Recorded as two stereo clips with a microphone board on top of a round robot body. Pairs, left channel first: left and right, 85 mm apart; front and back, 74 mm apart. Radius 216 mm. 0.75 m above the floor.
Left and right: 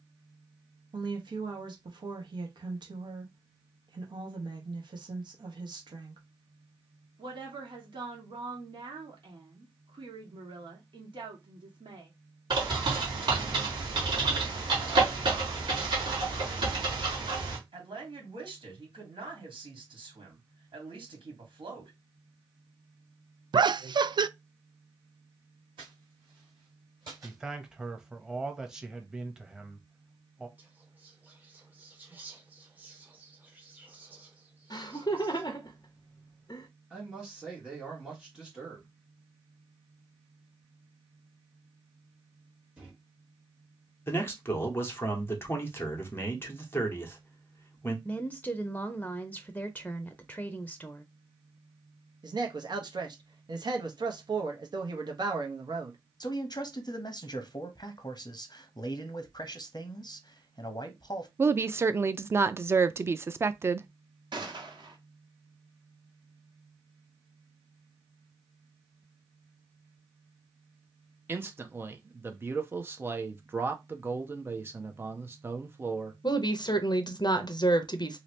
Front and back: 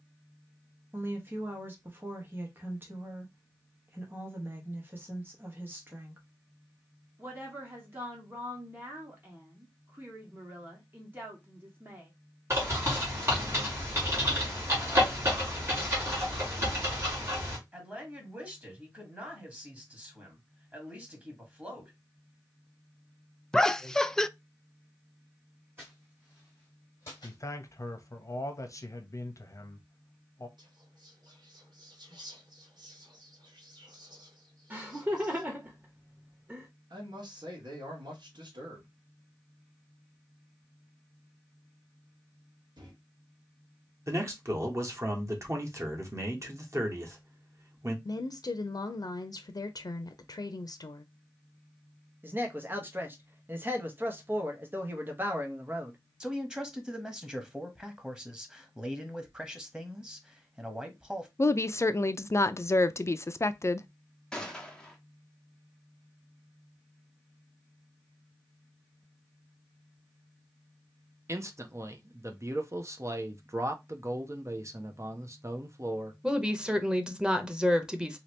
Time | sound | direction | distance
0.9 | a woman speaking | 120° right | 1.3 m
7.2 | a woman speaking | 115° right | 1.7 m
12.5 | a bird | 125° right | 1.7 m
17.7 | a woman speaking | 110° right | 2 m
23.5 | laughter | 80° right | 0.5 m
25.8 | footsteps | 120° right | 2.0 m
27.2 | a man speaking | 10° right | 1.0 m
30.6 | whispering | 160° right | 1.6 m
34.7 | laughter | 115° left | 0.9 m
36.9 | a man speaking | 170° right | 1.6 m
42.8 | a microwave | 170° right | 2.0 m
44.1 | a man speaking | 145° left | 1.3 m
48.0 | a woman speaking | 20° left | 0.6 m
52.2 | a man speaking | 120° right | 1.2 m
56.2 | a man speaking | 105° left | 1.2 m
61.4 | a woman speaking | 40° right | 0.6 m
64.3 | a gunshot | 80° right | 1.2 m
71.3 | a man speaking | 145° right | 1.0 m
76.2 | a woman speaking | 105° left | 0.8 m